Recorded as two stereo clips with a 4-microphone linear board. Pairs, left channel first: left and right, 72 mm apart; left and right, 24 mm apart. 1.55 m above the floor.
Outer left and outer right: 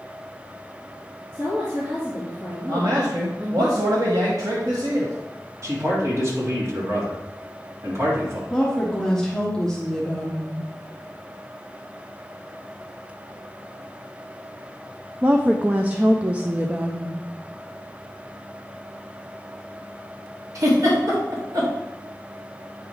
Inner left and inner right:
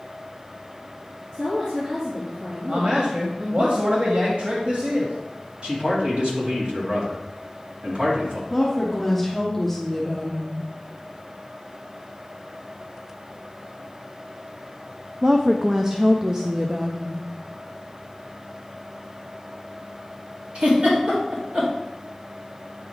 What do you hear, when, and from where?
1.3 s a woman speaking: 30° right (ahead or behind), 2.5 m
2.7 s a man speaking: 65° right (ahead or behind), 1.4 m
5.6 s a man speaking: 45° right (ahead or behind), 3.5 m
8.5 s a woman speaking: 10° left (ahead or behind), 1.2 m
15.2 s a woman speaking: 20° right (ahead or behind), 0.5 m
20.6 s a giggle: 50° right (ahead or behind), 3 m